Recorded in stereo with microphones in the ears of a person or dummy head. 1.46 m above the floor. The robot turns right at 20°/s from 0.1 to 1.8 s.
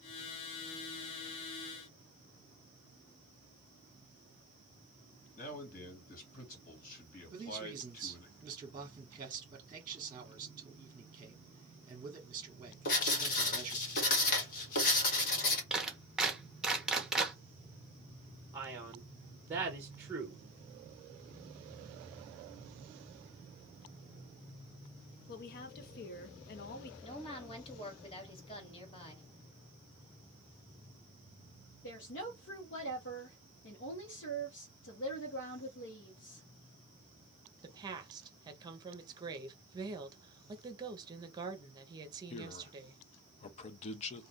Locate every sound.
5.4 s a man speaking: 45° left (ahead or behind), 1.8 m
7.3 s a man speaking: 25° right (ahead or behind), 1.2 m
12.8 s writing: 55° left (ahead or behind), 1.4 m
15.7 s a clap: 5° right (ahead or behind), 0.9 m
18.5 s a man speaking: 10° right (ahead or behind), 0.8 m
25.3 s a woman speaking: 55° left (ahead or behind), 0.7 m
27.0 s a woman speaking: 30° left (ahead or behind), 1.5 m
31.8 s a woman speaking: 65° left (ahead or behind), 1.0 m
37.6 s a woman speaking: 20° right (ahead or behind), 0.8 m
42.3 s a man speaking: 40° left (ahead or behind), 0.5 m